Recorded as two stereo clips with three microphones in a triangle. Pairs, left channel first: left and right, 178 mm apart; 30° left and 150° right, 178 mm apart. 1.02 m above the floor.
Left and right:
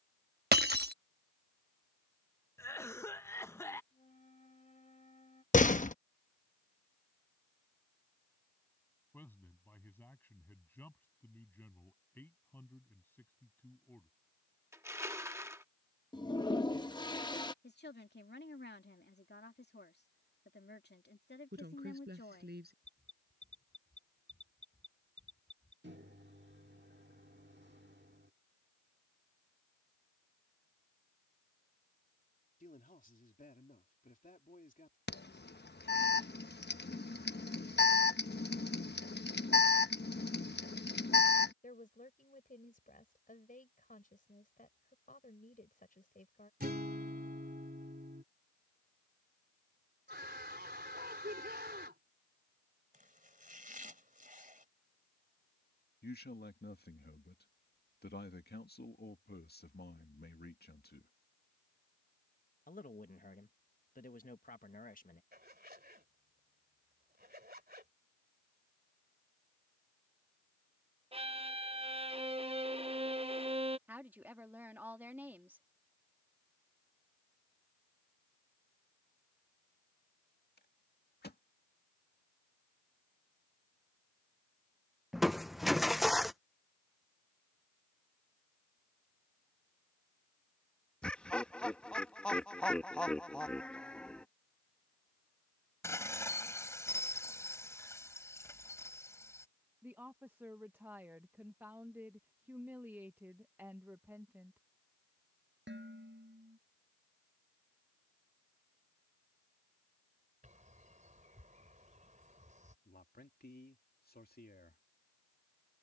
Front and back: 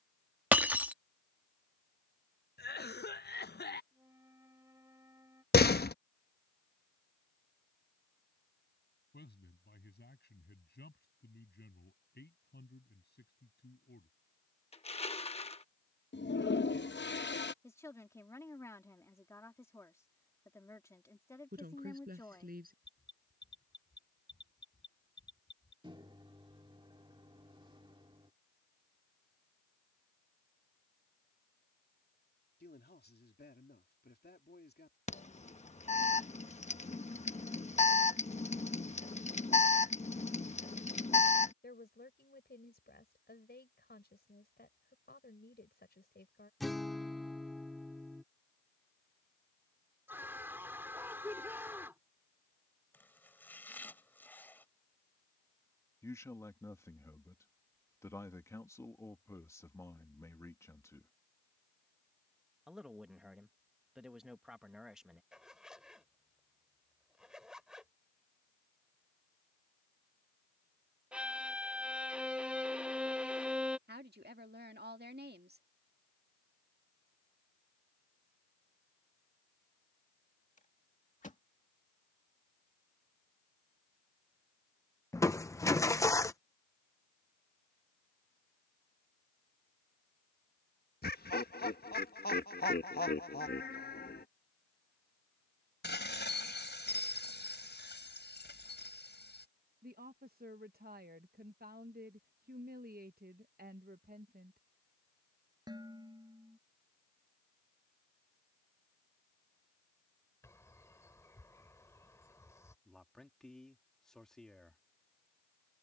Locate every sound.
0.5 s breaking glass: 70° right
2.6 s a cough: 15° left
3.9 s a flute: 135° left
5.5 s a door slam: 50° left
9.1 s a man speaking: 10° left
14.7 s crushing: 20° right
16.1 s a toilet flushing: 25° left
17.6 s a woman speaking: 105° left
21.5 s a woman speaking: 115° right
22.8 s an alarm: 40° left
25.8 s a microwave: 85° right
32.6 s a man speaking: 50° left
35.1 s an alarm: 75° left
41.6 s a woman speaking: 50° left
46.6 s a guitar: 60° right
50.1 s a scream: 70° right
52.9 s chopping: 50° right
56.0 s a man speaking: 100° left
62.7 s a man speaking: 125° left
65.3 s a zipper: 65° right
71.1 s a violin: 70° right
73.9 s a woman speaking: 170° right
80.6 s a rattle: 70° left
85.1 s crushing: straight ahead
91.0 s laughter: 5° left
95.8 s dishes clattering: 15° left
99.8 s a woman speaking: 170° right
105.7 s dishes clattering: 85° right
110.4 s a bird: 45° right
112.8 s a man speaking: 115° left